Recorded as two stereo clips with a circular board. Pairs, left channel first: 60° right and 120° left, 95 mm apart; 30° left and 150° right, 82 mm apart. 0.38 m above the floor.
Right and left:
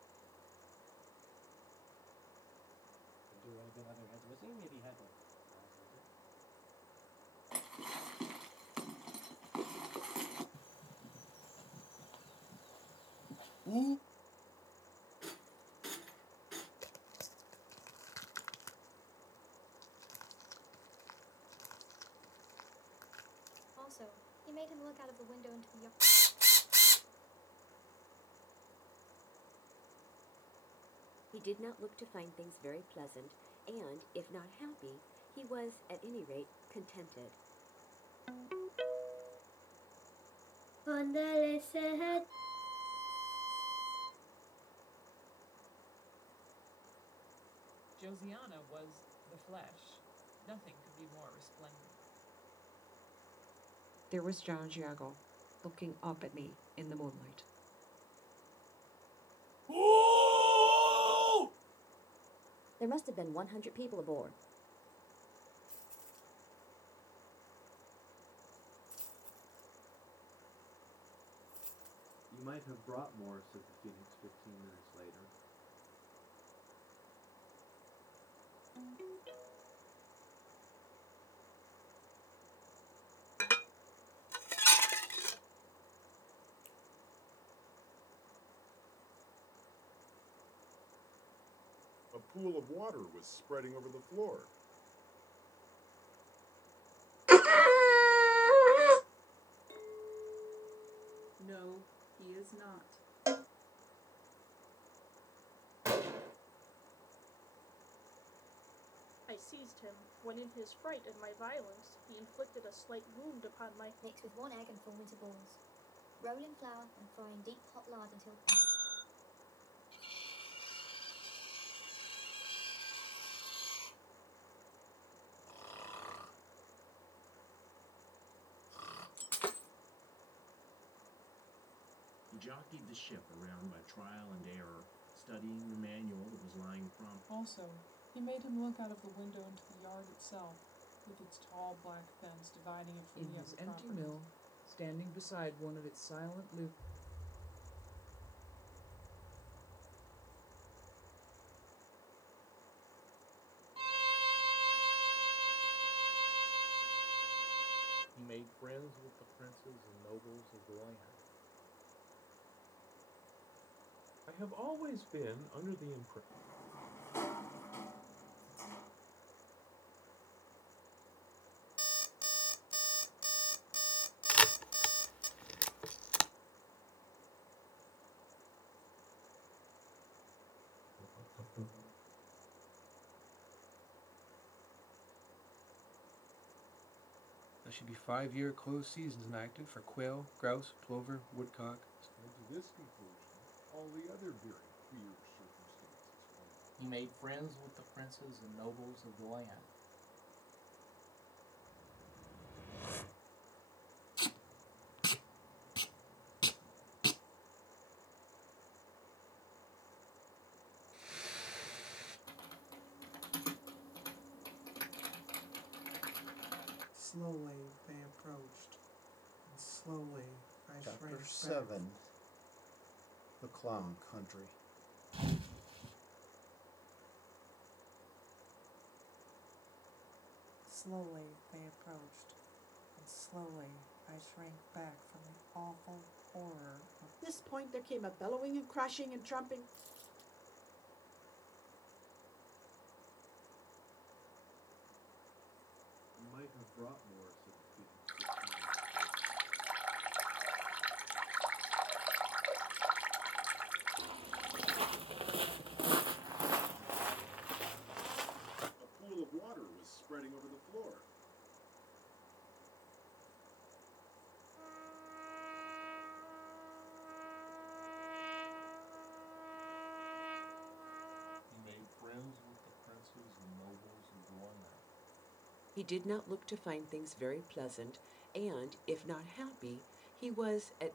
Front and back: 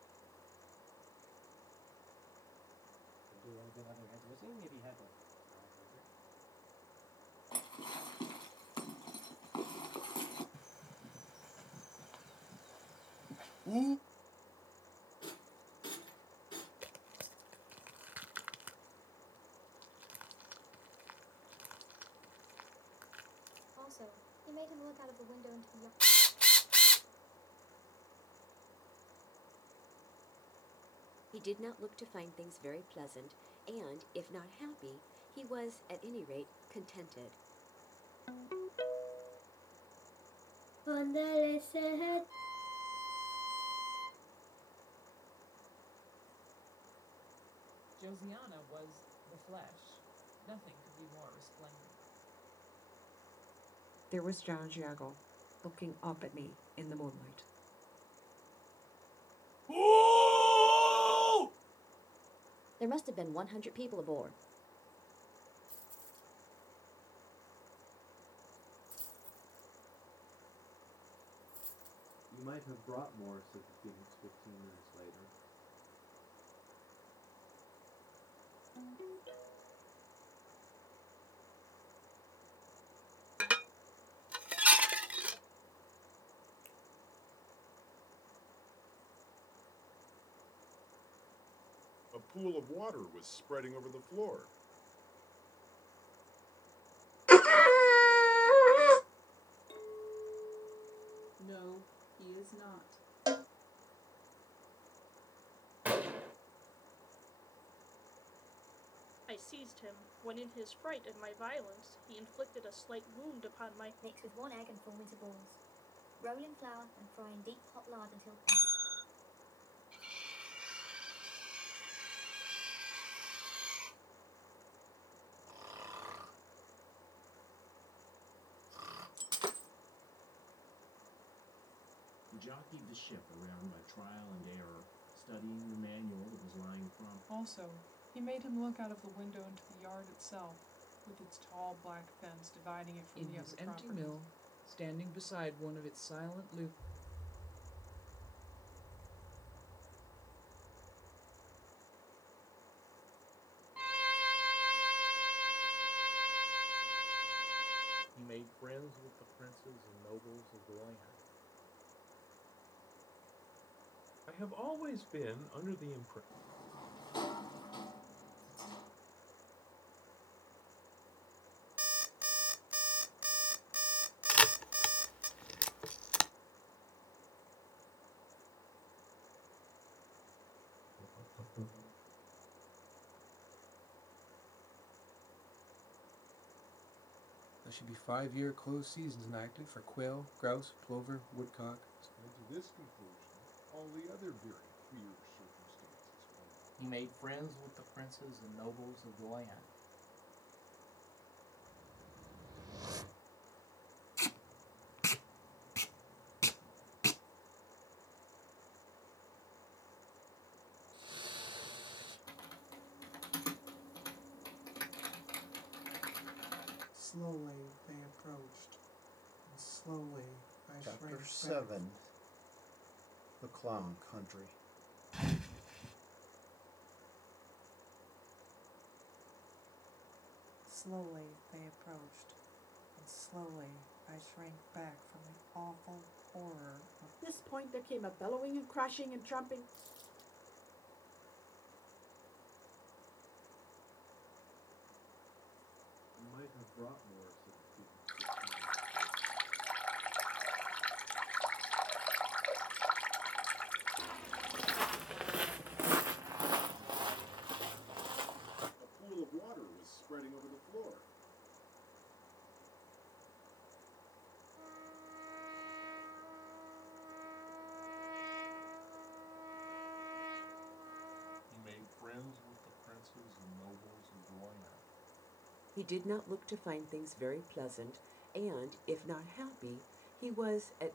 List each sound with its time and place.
3.3 s a man speaking: 160° right, 3 m; by 6.1 s 160° left, 3 m
7.5 s dishes clattering: 35° left, 2.5 m
10.5 s a bird: 65° right, 0.7 m
15.2 s a rattle: 30° left, 3.5 m
16.8 s tearing paper: 90° right, 0.5 m
23.8 s a woman speaking: 145° right, 1.1 m
26.0 s a drill: 95° left, 1.4 m
31.3 s a woman speaking: 60° right, 0.8 m
38.3 s a ringtone: 35° left, 0.5 m
40.9 s singing: 25° left, 5 m
42.3 s a violin: 165° left, 2 m
48.0 s a woman speaking: 155° right, 1.6 m
54.1 s a woman speaking: 55° left, 0.9 m
59.7 s a scream: 105° left, 2 m
62.8 s a woman speaking: 45° right, 0.9 m
65.7 s keys jangling: 155° right, 3 m
72.3 s a man speaking: 15° left, 3.5 m
78.8 s a ringtone: 40° left, 4.5 m
83.4 s dishes clattering: 95° right, 0.7 m
86.7 s a finger snap: 40° right, 2 m
92.1 s a man speaking: 110° left, 1.0 m
97.3 s a scream: 70° left, 1.3 m
99.7 s a clink: 5° left, 2.5 m
101.4 s a woman speaking: 55° left, 6 m
103.3 s a cowbell: straight behind, 0.6 m
105.8 s a gunshot: 155° left, 1.3 m
109.3 s a woman speaking: 50° right, 1.0 m
114.0 s a woman speaking: 160° left, 1.9 m
118.5 s a bell: 15° right, 0.5 m
119.9 s cutlery clinking: 75° right, 1.7 m
125.5 s snoring: 115° right, 2 m
129.2 s breaking glass: 130° right, 2.5 m
132.3 s a man speaking: 35° left, 5 m
137.3 s a woman speaking: 70° right, 1.7 m
143.2 s a woman speaking: 50° right, 1.5 m
146.8 s an explosion: 45° left, 5.5 m
153.8 s a violin: 140° left, 0.7 m
158.2 s a man speaking: 10° right, 1.0 m
164.3 s a man speaking: 100° left, 1.2 m
166.3 s a sliding door: 5° left, 0.6 m
171.8 s an alarm clock: 80° right, 1.8 m
174.3 s a camera shutter: 15° right, 0.5 m
181.0 s laughter: 15° left, 4.5 m
187.7 s a man speaking: 15° left, 1.5 m
192.2 s a man speaking: 175° left, 1.8 m
196.8 s a man speaking: 70° left, 3.5 m
201.6 s a whoosh: 120° right, 0.5 m
204.2 s tape being pulled: 20° right, 0.5 m
210.9 s a splash: 155° right, 1.7 m
212.3 s typing on a keyboard: 10° right, 1.9 m
216.9 s a woman speaking: 55° left, 4.5 m
220.8 s a man speaking: 105° right, 1.5 m
225.1 s a thud: 130° left, 1.2 m
230.7 s a woman speaking: 170° left, 1.9 m
237.2 s a woman speaking: 35° left, 1.3 m
239.7 s crumpling: 50° left, 5 m
246.2 s a man speaking: 45° left, 4.5 m
248.1 s a running tap: 70° left, 0.6 m
254.0 s footsteps: 100° left, 2 m; by 258.7 s 150° right, 3 m
258.8 s a man speaking: 25° left, 5.5 m
264.6 s a trumpet: 165° right, 1.2 m
271.5 s a man speaking: 125° left, 2.5 m
275.8 s a woman speaking: 150° right, 0.9 m